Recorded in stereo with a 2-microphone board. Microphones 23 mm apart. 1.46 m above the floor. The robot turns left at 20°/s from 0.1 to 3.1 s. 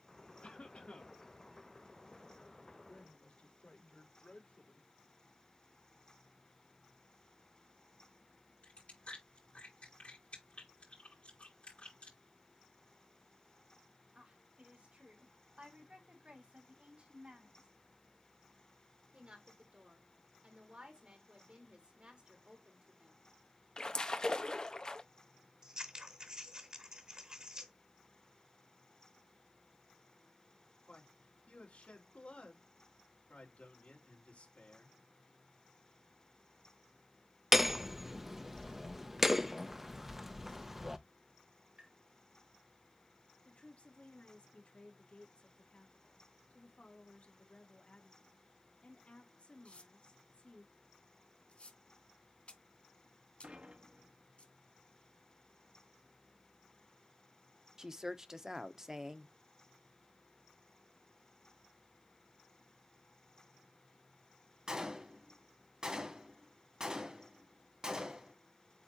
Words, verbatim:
must have frightened her dreadfully. Ah, it is true. I regret the grace of the ancient manners. He knocked at the door, and the wise man who had been his master opened to him. Why, you have shed blood, cried Donia in despair. The troops of Leonidas betrayed the gates of the capital to the followers of the rebel Agamemnon, and Alcinous seized. She searched us out, saying,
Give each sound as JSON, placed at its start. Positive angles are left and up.
{"t": 0.4, "sound": "a cough", "side_deg": 35, "distance_m": 1.6}
{"t": 2.9, "sound": "a man speaking", "side_deg": 55, "distance_m": 3.5}
{"t": 8.6, "sound": "chewing", "side_deg": 60, "distance_m": 4.5}
{"t": 14.2, "sound": "a woman speaking", "side_deg": -70, "distance_m": 4.0}
{"t": 19.1, "sound": "a woman speaking", "side_deg": -60, "distance_m": 3.5}
{"t": 23.8, "sound": "a splash", "side_deg": 30, "distance_m": 1.0}
{"t": 25.6, "sound": "scissors", "side_deg": -30, "distance_m": 1.8}
{"t": 30.9, "sound": "a man speaking", "side_deg": 70, "distance_m": 4.0}
{"t": 37.5, "sound": "hammering", "side_deg": -10, "distance_m": 0.7}
{"t": 41.8, "sound": "tapping", "side_deg": -55, "distance_m": 2.5}
{"t": 43.5, "sound": "a woman speaking", "side_deg": 65, "distance_m": 3.0}
{"t": 49.6, "sound": "tearing paper", "side_deg": 60, "distance_m": 3.0}
{"t": 53.4, "sound": "dishes clattering", "side_deg": -55, "distance_m": 1.3}
{"t": 57.8, "sound": "a woman speaking", "side_deg": -15, "distance_m": 0.9}
{"t": 64.7, "sound": "a gunshot", "side_deg": -35, "distance_m": 1.7}